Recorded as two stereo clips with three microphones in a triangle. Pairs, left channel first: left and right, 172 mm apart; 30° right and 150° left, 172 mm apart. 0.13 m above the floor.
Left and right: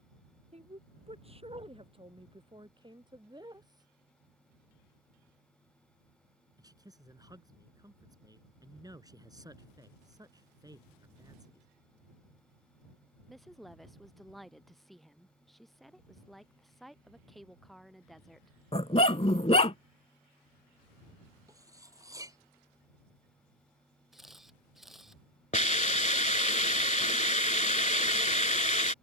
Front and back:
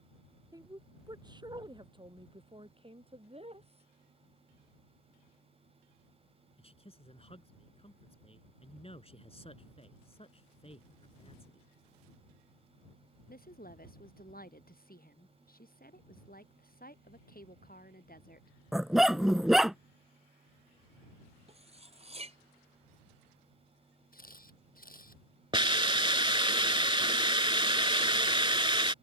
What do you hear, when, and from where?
0.5 s a woman speaking: 140° right; by 3.9 s 155° right
6.6 s a man speaking: 40° right
13.3 s a woman speaking: straight ahead
18.7 s a dog barking: 65° left
21.5 s cutlery clinking: 160° right
24.1 s a camera shutter: straight ahead
25.5 s a hiss: 105° left